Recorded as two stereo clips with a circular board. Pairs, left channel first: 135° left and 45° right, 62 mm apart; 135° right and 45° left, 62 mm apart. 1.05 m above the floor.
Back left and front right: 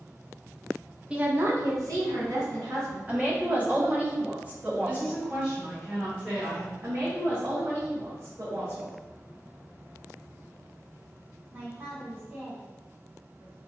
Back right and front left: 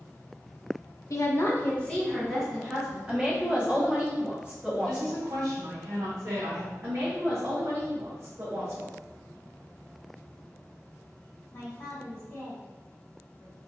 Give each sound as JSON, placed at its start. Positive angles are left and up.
{"t": 1.1, "sound": "a woman speaking", "azimuth_deg": -115, "distance_m": 0.6}
{"t": 3.1, "sound": "a woman speaking", "azimuth_deg": -10, "distance_m": 0.8}
{"t": 4.8, "sound": "a woman speaking", "azimuth_deg": 20, "distance_m": 1.1}
{"t": 6.8, "sound": "a woman speaking", "azimuth_deg": 5, "distance_m": 0.7}
{"t": 11.5, "sound": "a man speaking", "azimuth_deg": -100, "distance_m": 1.2}